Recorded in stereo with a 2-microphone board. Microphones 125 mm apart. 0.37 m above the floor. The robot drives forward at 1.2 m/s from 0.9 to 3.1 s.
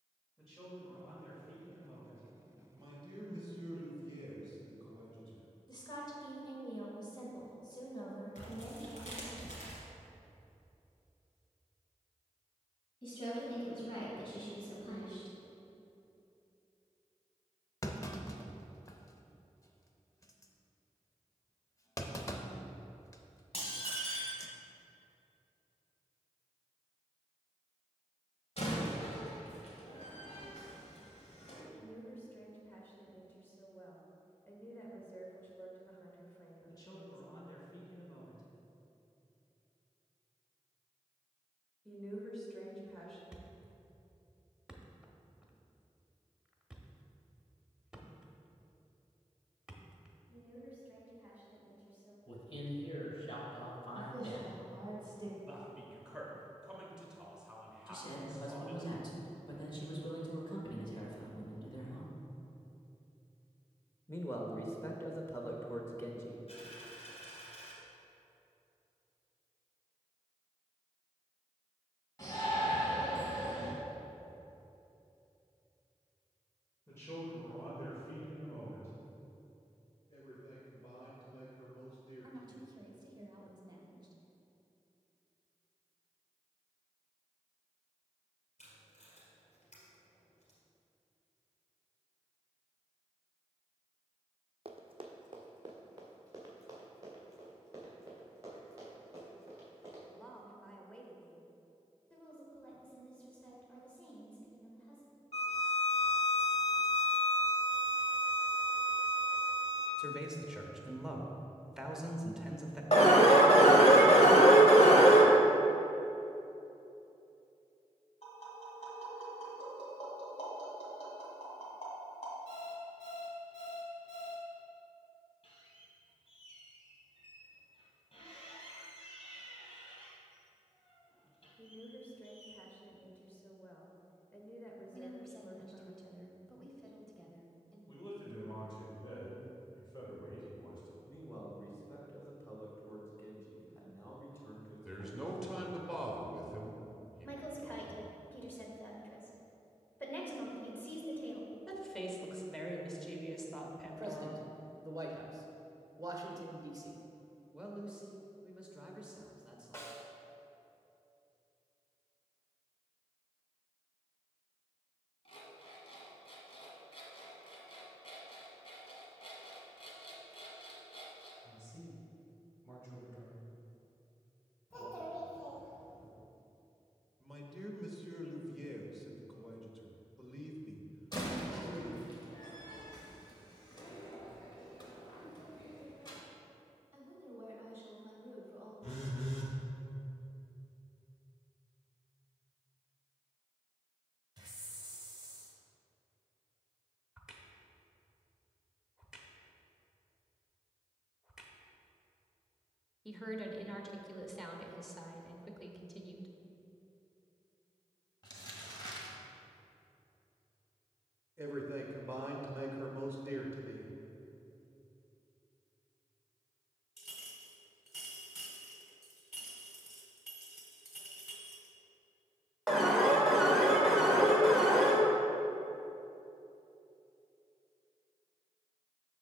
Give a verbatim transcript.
The children were on their feet in a moment. My dear Monsieur Louvière, said the coadjutor. The Scotch evening meal was simple, soon over, and then he He strove to think it was right that she should be so punished. And knew that reserve which lurked behind her frame. The children were on their feet in a moment. He knew her strange passion. He knew her strange passion and nature so well. Within here shalt thou find death. That be your curtain, coming to tell us how unhappy. She said her husband was absent, but that she was willing to accompany the terrified women to their home. Meanwhile, the respect of the public towards Genji. The children were on their feet in a moment. Everything combined to make her most dear. I'm not too curious to hear how it was managed. Surveys the church, and lo, thousands and tens of thousands. He knew her strange, passionate nature so well, and knew that we never said much to each other, but we fiddled together. And we lifted him onto the bed. Federate he was to. Meanwhile, the respect of the public towards Genji had now returned to its. There's no time to bother with him. Michael's kite, Peter said without interest. But next moment he'd seized the tail. That face looks very mischievous, thought Pepper. President, the White House, Washington, D C Well, Lucy, we must drive ourselves, that's all. March over. My dear Monsieur Louvière, said the coadjutor, believe me. I wonder where I shall find room for all this. He heard an inarticulate sound at his side and quickly continued. Everything combined to make her most dear to thee.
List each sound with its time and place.
0.4 s a man speaking: centre (ahead or behind), 1.9 m
2.7 s a man speaking: 35° right (ahead or behind), 2.0 m; by 5.5 s 30° right (ahead or behind), 2 m
5.7 s a woman speaking: 35° left (ahead or behind), 1.6 m
8.3 s tearing paper: 70° left (ahead or behind), 2 m
13.0 s a woman speaking: 45° left (ahead or behind), 1.8 m
17.8 s a clunk: 25° left (ahead or behind), 0.5 m
23.5 s dishes clattering: 50° left (ahead or behind), 1.7 m
28.6 s a door slam: 55° left (ahead or behind), 1.3 m
31.7 s a woman speaking: 15° left (ahead or behind), 1.3 m
36.7 s a man speaking: 30° left (ahead or behind), 1.1 m
41.9 s a woman speaking: 5° left (ahead or behind), 1.6 m
43.3 s a thud: 5° right (ahead or behind), 0.8 m
50.3 s a woman speaking: 15° right (ahead or behind), 2.5 m
52.3 s a man speaking: 45° left (ahead or behind), 1.6 m
54.0 s a woman speaking: 30° right (ahead or behind), 1.3 m
55.5 s a man speaking: 5° right (ahead or behind), 1.4 m
57.9 s a man speaking: 35° left (ahead or behind), 1.4 m
64.1 s a man speaking: 20° left (ahead or behind), 0.8 m
66.5 s a dropped coin: 55° left (ahead or behind), 2 m
72.2 s a shout: 25° left (ahead or behind), 2.5 m
76.9 s a man speaking: 20° left (ahead or behind), 1.5 m
80.1 s a man speaking: 45° left (ahead or behind), 1.3 m
82.2 s a woman speaking: 35° right (ahead or behind), 1.1 m
88.6 s tape being pulled: 70° left (ahead or behind), 2.5 m
94.7 s running footsteps: 55° right (ahead or behind), 0.7 m; by 100.0 s 25° right (ahead or behind), 4.5 m
100.1 s a woman speaking: 5° left (ahead or behind), 1.0 m
102.1 s a woman speaking: 10° left (ahead or behind), 1.1 m
105.3 s a violin: 55° left (ahead or behind), 0.7 m
110.0 s a man speaking: 5° right (ahead or behind), 0.8 m
112.9 s an alarm: 55° left (ahead or behind), 1.0 m
118.2 s tapping: 60° left (ahead or behind), 1.9 m
122.5 s an alarm clock: 85° left, 2 m
125.4 s a squeak: 45° left (ahead or behind), 2.5 m
131.6 s a woman speaking: 15° left (ahead or behind), 1.1 m
134.9 s a woman speaking: 5° left (ahead or behind), 1.5 m
137.9 s a man speaking: 35° left (ahead or behind), 1.8 m
141.1 s a man speaking: 20° left (ahead or behind), 1.7 m
144.8 s a man speaking: 5° right (ahead or behind), 1.1 m
147.2 s a woman speaking: 15° left (ahead or behind), 1.2 m
151.7 s a woman speaking: 5° left (ahead or behind), 0.9 m
153.9 s a man speaking: 30° right (ahead or behind), 0.9 m
157.5 s a man speaking: 10° right (ahead or behind), 0.9 m
159.7 s a snare drum: 20° left (ahead or behind), 0.7 m
165.2 s an alarm clock: 50° left (ahead or behind), 1.4 m
171.4 s a man speaking: 20° left (ahead or behind), 2 m
174.7 s a child speaking: 10° left (ahead or behind), 1.5 m
177.2 s a man speaking: centre (ahead or behind), 0.9 m
181.1 s a door slam: 35° left (ahead or behind), 1.0 m
186.9 s a woman speaking: 20° right (ahead or behind), 2.0 m
188.8 s a phone buzzing: 60° left (ahead or behind), 2 m
194.4 s a hiss: 35° right (ahead or behind), 1.0 m
197.2 s a crack: 5° right (ahead or behind), 0.9 m
203.1 s a woman speaking: centre (ahead or behind), 0.8 m
208.2 s crumpling: 35° left (ahead or behind), 1.2 m
211.4 s a man speaking: 20° right (ahead or behind), 0.9 m
217.0 s a clink: centre (ahead or behind), 1.7 m
222.7 s an alarm: centre (ahead or behind), 1.1 m